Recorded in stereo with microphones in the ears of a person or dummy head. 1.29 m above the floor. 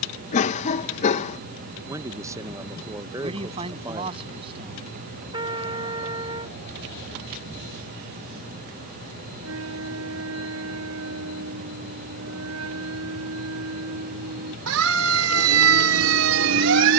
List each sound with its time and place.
0.3 s a cough: 40° left (ahead or behind)
1.9 s a man speaking: 15° right (ahead or behind)
3.2 s a man speaking: 30° right (ahead or behind)
5.3 s a trumpet: 30° right (ahead or behind)
9.4 s a flute: 75° right (ahead or behind)
14.7 s a siren: 85° right; by 17.0 s 60° right (ahead or behind)